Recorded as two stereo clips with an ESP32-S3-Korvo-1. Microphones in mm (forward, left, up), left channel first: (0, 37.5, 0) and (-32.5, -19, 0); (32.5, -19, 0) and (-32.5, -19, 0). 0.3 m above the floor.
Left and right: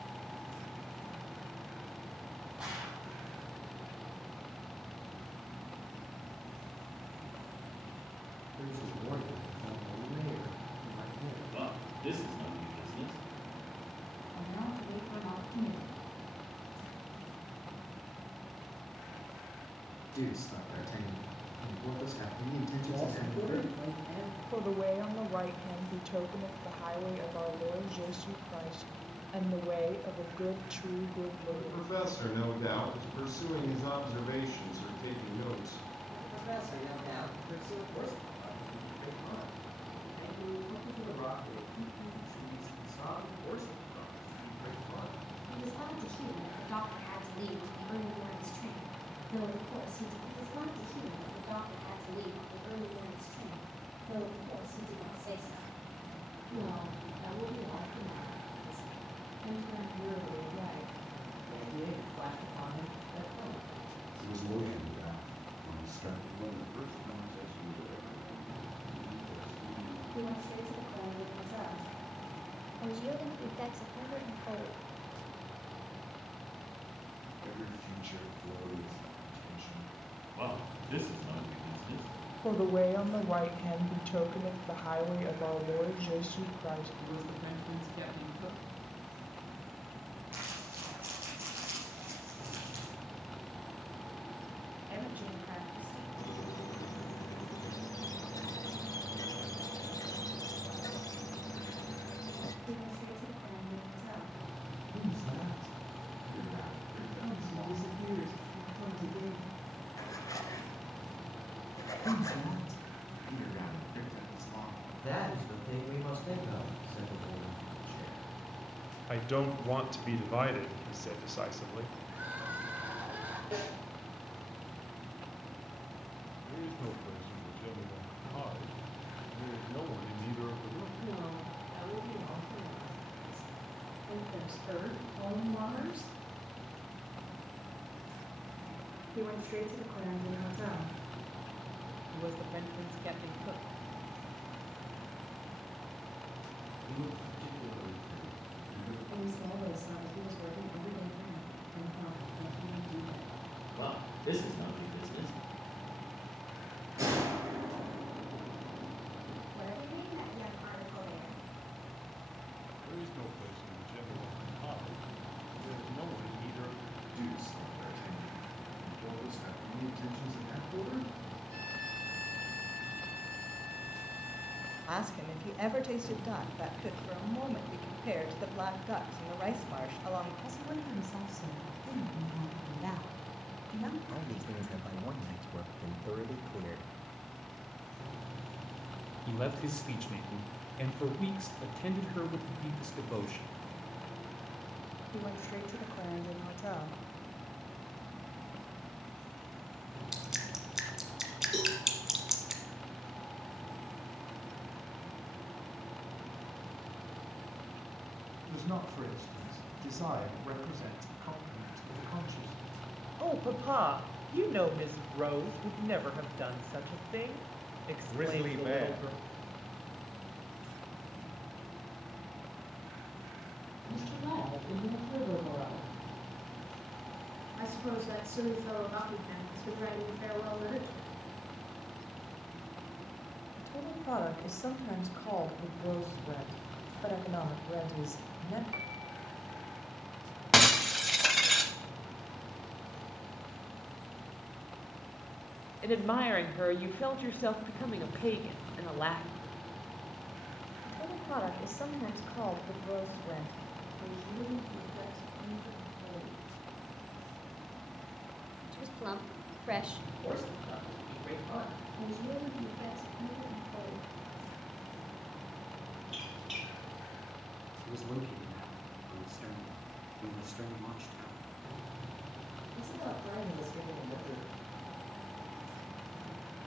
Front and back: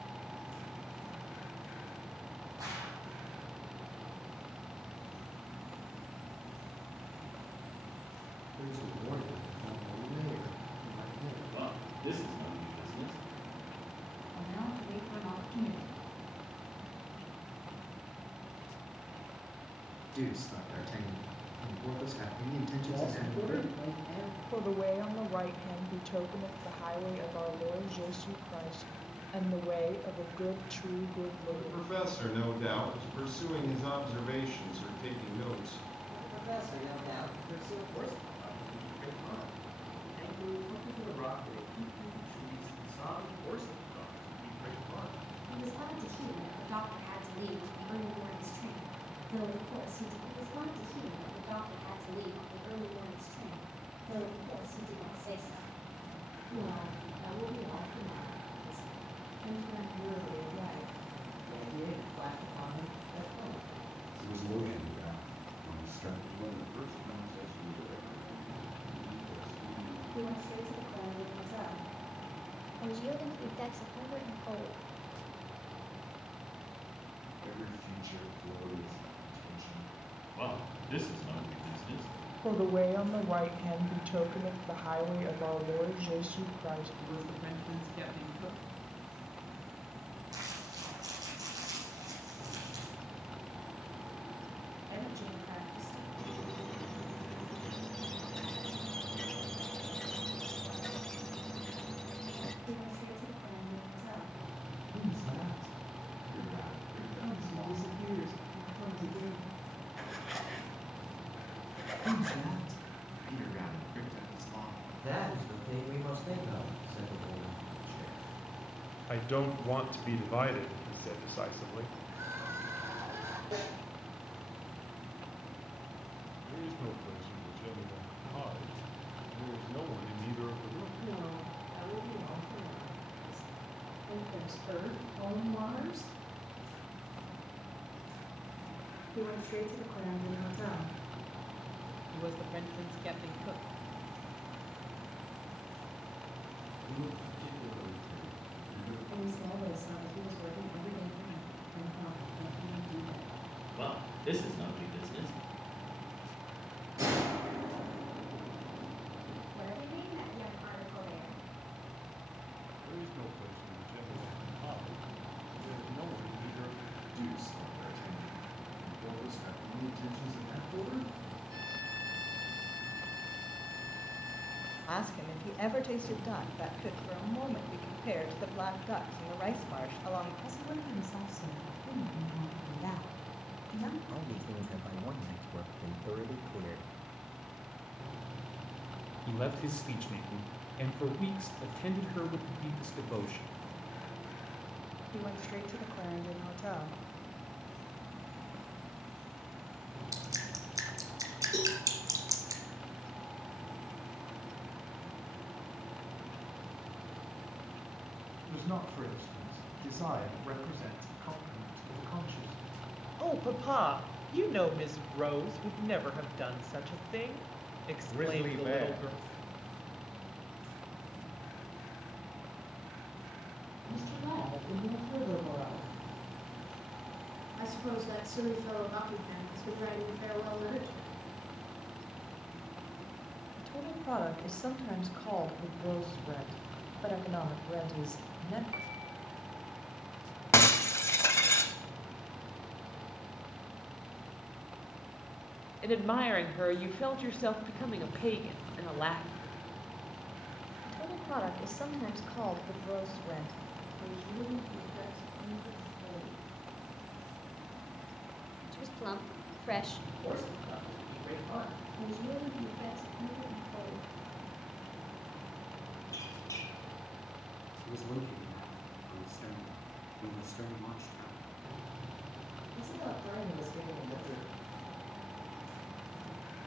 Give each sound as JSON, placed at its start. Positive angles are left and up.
{"t": 2.6, "sound": "a gunshot", "azimuth_deg": 170, "distance_m": 8.5}
{"t": 8.6, "sound": "a man speaking", "azimuth_deg": -170, "distance_m": 3.0}
{"t": 11.5, "sound": "a man speaking", "azimuth_deg": 165, "distance_m": 6.5}
{"t": 14.3, "sound": "a woman speaking", "azimuth_deg": 65, "distance_m": 2.0}
{"t": 19.9, "sound": "a man speaking", "azimuth_deg": 95, "distance_m": 4.0}
{"t": 22.9, "sound": "a man speaking", "azimuth_deg": -65, "distance_m": 1.3}
{"t": 24.5, "sound": "a woman speaking", "azimuth_deg": -60, "distance_m": 0.9}
{"t": 31.5, "sound": "a man speaking", "azimuth_deg": 85, "distance_m": 3.5}
{"t": 36.1, "sound": "a man speaking", "azimuth_deg": -170, "distance_m": 4.5}
{"t": 37.9, "sound": "a man speaking", "azimuth_deg": 75, "distance_m": 3.5}
{"t": 43.4, "sound": "a man speaking", "azimuth_deg": 100, "distance_m": 4.0}
{"t": 45.5, "sound": "a woman speaking", "azimuth_deg": 135, "distance_m": 3.5}
{"t": 50.2, "sound": "a woman speaking", "azimuth_deg": -145, "distance_m": 7.0}
{"t": 56.5, "sound": "a woman speaking", "azimuth_deg": -150, "distance_m": 6.5}
{"t": 61.5, "sound": "a man speaking", "azimuth_deg": 175, "distance_m": 7.0}
{"t": 64.2, "sound": "a man speaking", "azimuth_deg": -135, "distance_m": 5.5}
{"t": 66.2, "sound": "a man speaking", "azimuth_deg": -175, "distance_m": 2.5}
{"t": 70.1, "sound": "a woman speaking", "azimuth_deg": -155, "distance_m": 7.0}
{"t": 72.8, "sound": "a woman speaking", "azimuth_deg": -65, "distance_m": 1.4}
{"t": 77.4, "sound": "a man speaking", "azimuth_deg": 180, "distance_m": 7.5}
{"t": 80.4, "sound": "a man speaking", "azimuth_deg": -70, "distance_m": 2.5}
{"t": 82.4, "sound": "a woman speaking", "azimuth_deg": 125, "distance_m": 1.2}
{"t": 87.0, "sound": "a man speaking", "azimuth_deg": -115, "distance_m": 3.0}
{"t": 90.3, "sound": "crumpling", "azimuth_deg": -175, "distance_m": 5.5}
{"t": 94.9, "sound": "a woman speaking", "azimuth_deg": 180, "distance_m": 2.5}
{"t": 96.2, "sound": "a squeak", "azimuth_deg": 80, "distance_m": 0.7}
{"t": 102.7, "sound": "a woman speaking", "azimuth_deg": -150, "distance_m": 6.0}
{"t": 104.9, "sound": "a man speaking", "azimuth_deg": -150, "distance_m": 6.0}
{"t": 107.0, "sound": "a woman speaking", "azimuth_deg": -145, "distance_m": 3.0}
{"t": 110.0, "sound": "a zipper", "azimuth_deg": 90, "distance_m": 1.6}
{"t": 112.0, "sound": "a man speaking", "azimuth_deg": 90, "distance_m": 3.0}
{"t": 114.9, "sound": "a man speaking", "azimuth_deg": 125, "distance_m": 4.5}
{"t": 119.1, "sound": "a man speaking", "azimuth_deg": -25, "distance_m": 1.4}
{"t": 122.1, "sound": "crying", "azimuth_deg": -170, "distance_m": 1.5}
{"t": 123.5, "sound": "a snare drum", "azimuth_deg": -175, "distance_m": 6.0}
{"t": 126.4, "sound": "a man speaking", "azimuth_deg": 75, "distance_m": 1.3}
{"t": 131.0, "sound": "a woman speaking", "azimuth_deg": 175, "distance_m": 6.0}
{"t": 134.3, "sound": "a woman speaking", "azimuth_deg": 170, "distance_m": 5.0}
{"t": 139.2, "sound": "a woman speaking", "azimuth_deg": -55, "distance_m": 3.0}
{"t": 142.1, "sound": "a man speaking", "azimuth_deg": -115, "distance_m": 1.1}
{"t": 146.9, "sound": "a man speaking", "azimuth_deg": -175, "distance_m": 4.0}
{"t": 149.1, "sound": "a woman speaking", "azimuth_deg": -145, "distance_m": 5.5}
{"t": 153.8, "sound": "a man speaking", "azimuth_deg": 85, "distance_m": 4.0}
{"t": 157.0, "sound": "a gunshot", "azimuth_deg": -155, "distance_m": 5.5}
{"t": 159.5, "sound": "a woman speaking", "azimuth_deg": -150, "distance_m": 4.0}
{"t": 162.8, "sound": "a man speaking", "azimuth_deg": 145, "distance_m": 1.3}
{"t": 166.8, "sound": "a man speaking", "azimuth_deg": 175, "distance_m": 6.5}
{"t": 171.5, "sound": "a violin", "azimuth_deg": -160, "distance_m": 6.0}
{"t": 174.9, "sound": "a woman speaking", "azimuth_deg": -55, "distance_m": 1.2}
{"t": 180.4, "sound": "a woman speaking", "azimuth_deg": -25, "distance_m": 1.8}
{"t": 184.1, "sound": "a man speaking", "azimuth_deg": 175, "distance_m": 0.9}
{"t": 189.3, "sound": "a man speaking", "azimuth_deg": 5, "distance_m": 1.0}
{"t": 195.1, "sound": "a woman speaking", "azimuth_deg": 65, "distance_m": 1.2}
{"t": 200.1, "sound": "dripping", "azimuth_deg": 160, "distance_m": 1.5}
{"t": 201.5, "sound": "a cowbell", "azimuth_deg": 155, "distance_m": 5.0}
{"t": 208.5, "sound": "a man speaking", "azimuth_deg": -130, "distance_m": 2.0}
{"t": 213.2, "sound": "a woman speaking", "azimuth_deg": -95, "distance_m": 1.1}
{"t": 218.1, "sound": "a man speaking", "azimuth_deg": -50, "distance_m": 1.5}
{"t": 223.9, "sound": "a woman speaking", "azimuth_deg": 155, "distance_m": 5.0}
{"t": 227.6, "sound": "a woman speaking", "azimuth_deg": -165, "distance_m": 3.5}
{"t": 233.6, "sound": "a woman speaking", "azimuth_deg": 70, "distance_m": 1.4}
{"t": 238.7, "sound": "a piano", "azimuth_deg": -150, "distance_m": 0.8}
{"t": 240.5, "sound": "breaking glass", "azimuth_deg": -30, "distance_m": 1.0}
{"t": 245.8, "sound": "a woman speaking", "azimuth_deg": 45, "distance_m": 1.0}
{"t": 250.8, "sound": "a woman speaking", "azimuth_deg": 70, "distance_m": 1.3}
{"t": 254.0, "sound": "a woman speaking", "azimuth_deg": -110, "distance_m": 3.5}
{"t": 258.7, "sound": "a woman speaking", "azimuth_deg": -70, "distance_m": 1.0}
{"t": 260.2, "sound": "a man speaking", "azimuth_deg": 150, "distance_m": 5.0}
{"t": 262.0, "sound": "a woman speaking", "azimuth_deg": -145, "distance_m": 3.5}
{"t": 266.1, "sound": "a squeak", "azimuth_deg": -35, "distance_m": 2.0}
{"t": 267.9, "sound": "a man speaking", "azimuth_deg": -35, "distance_m": 2.5}
{"t": 272.8, "sound": "a woman speaking", "azimuth_deg": -150, "distance_m": 5.5}